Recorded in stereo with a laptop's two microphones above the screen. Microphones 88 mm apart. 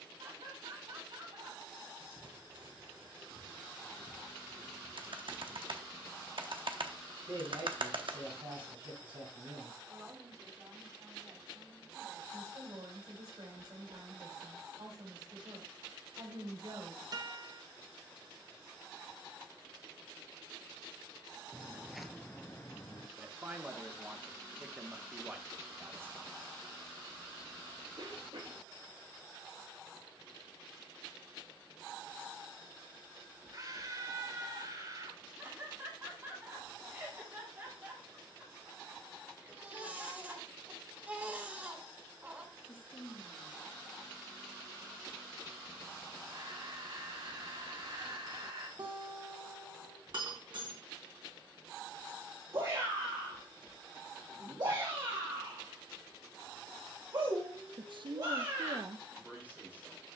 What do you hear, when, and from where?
0.2 s laughter: 80° right, 6 m; by 1.9 s 75° right (ahead or behind), 5.5 m
2.0 s writing: 75° right (ahead or behind), 4 m
5.0 s typing on a keyboard: 70° right (ahead or behind), 0.8 m
7.3 s a man speaking: 85° right, 6 m
9.9 s a woman speaking: 30° right (ahead or behind), 1.5 m
12.3 s a woman speaking: 55° right (ahead or behind), 5.5 m
17.1 s a guitar: 45° right (ahead or behind), 0.6 m
21.5 s footsteps: 20° right (ahead or behind), 1.1 m; by 23.1 s 45° left (ahead or behind), 1.2 m
23.2 s a man speaking: 20° right (ahead or behind), 0.9 m
28.0 s a cough: 60° right (ahead or behind), 1.2 m
33.5 s a scream: 45° right (ahead or behind), 4 m
35.4 s laughter: 30° right (ahead or behind), 1.8 m
39.5 s a baby crying: 20° right (ahead or behind), 2.5 m
42.5 s a woman speaking: 65° left (ahead or behind), 1.5 m
46.3 s breathing: 65° right (ahead or behind), 5.5 m
48.8 s a guitar: 60° right (ahead or behind), 2.5 m
50.1 s breaking glass: 65° right (ahead or behind), 3.5 m
52.5 s a shout: 50° right (ahead or behind), 1.5 m
57.8 s a woman speaking: 65° right (ahead or behind), 0.6 m
59.1 s a man speaking: 20° right (ahead or behind), 3 m